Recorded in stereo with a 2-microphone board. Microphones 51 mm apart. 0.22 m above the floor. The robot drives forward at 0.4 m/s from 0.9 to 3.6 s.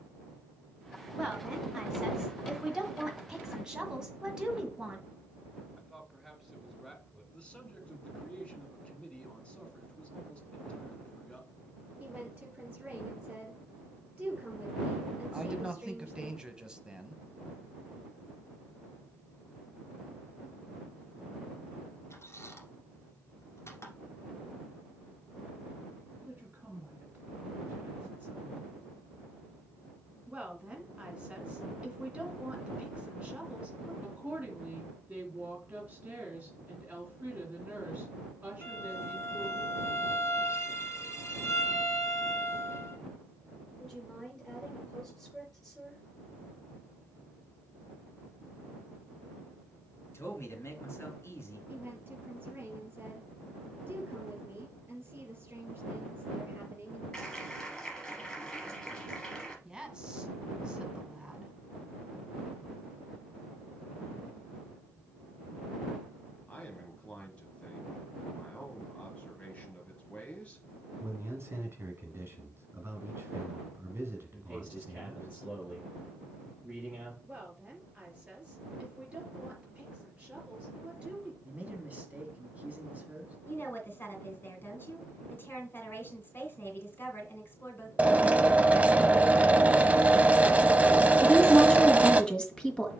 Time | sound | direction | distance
1.1 | a woman speaking | 10° right (ahead or behind) | 2.5 m
5.8 | a man speaking | 5° right (ahead or behind) | 1.9 m
7.3 | a man speaking | 20° left (ahead or behind) | 1.7 m
12.0 | a woman speaking | 25° right (ahead or behind) | 4 m
15.3 | a man speaking | 15° right (ahead or behind) | 1.0 m
22.1 | a squeak | 65° left (ahead or behind) | 2.0 m
26.2 | a woman speaking | 30° right (ahead or behind) | 2.5 m
30.3 | a woman speaking | 20° right (ahead or behind) | 2.5 m
34.0 | a woman speaking | 25° right (ahead or behind) | 2.5 m
38.6 | a violin | 65° left (ahead or behind) | 2 m
43.8 | a woman speaking | centre (ahead or behind) | 3.5 m
50.1 | a man speaking | 60° left (ahead or behind) | 2.5 m
51.7 | a woman speaking | 45° right (ahead or behind) | 4 m
57.1 | a clap | 15° left (ahead or behind) | 3 m
59.6 | a woman speaking | 20° right (ahead or behind) | 1.9 m
66.5 | a man speaking | 20° left (ahead or behind) | 1.4 m
71.0 | a man speaking | 45° right (ahead or behind) | 2.5 m
74.3 | a man speaking | 20° right (ahead or behind) | 3.5 m
77.2 | a woman speaking | 20° right (ahead or behind) | 3.5 m
81.4 | a man speaking | 30° right (ahead or behind) | 1.8 m
83.5 | a woman speaking | 45° left (ahead or behind) | 2.5 m
88.0 | a drill | 30° right (ahead or behind) | 0.6 m
91.2 | a woman speaking | 15° left (ahead or behind) | 1.8 m